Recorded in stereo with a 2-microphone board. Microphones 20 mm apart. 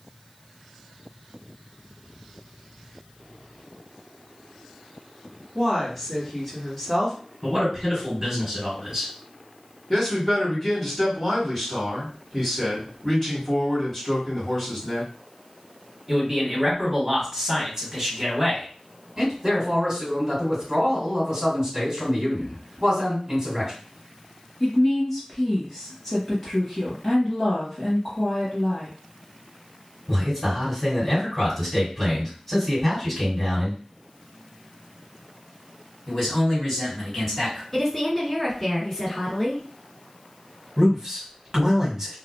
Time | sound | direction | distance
5.5 | a woman speaking | 10° left (ahead or behind) | 1.3 m
7.4 | a man speaking | 20° right (ahead or behind) | 1.8 m
9.9 | a man speaking | 15° left (ahead or behind) | 1.5 m
16.1 | a man speaking | 20° right (ahead or behind) | 1.6 m
19.2 | a man speaking | 25° right (ahead or behind) | 1.8 m
24.6 | a woman speaking | 5° left (ahead or behind) | 1.0 m
30.1 | a man speaking | 15° left (ahead or behind) | 1.9 m
36.1 | a man speaking | 10° left (ahead or behind) | 1.8 m
37.7 | a woman speaking | 5° left (ahead or behind) | 1.9 m
40.8 | a man speaking | 20° right (ahead or behind) | 1.2 m